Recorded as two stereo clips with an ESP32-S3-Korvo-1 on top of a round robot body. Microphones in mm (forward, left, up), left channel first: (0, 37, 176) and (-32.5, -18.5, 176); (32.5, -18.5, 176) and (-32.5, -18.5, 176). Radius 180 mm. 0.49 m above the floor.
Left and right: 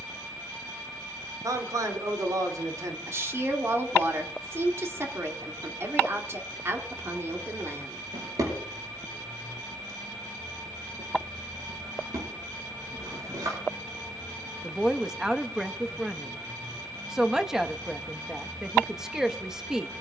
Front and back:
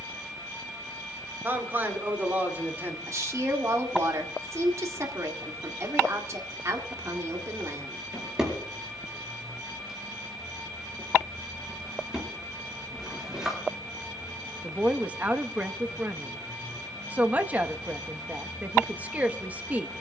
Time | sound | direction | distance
1.4 | a man speaking | 125° right | 2 m
3.1 | a woman speaking | 155° right | 1.8 m
8.1 | a drawer | 100° right | 4.5 m
14.6 | a woman speaking | 170° left | 1.0 m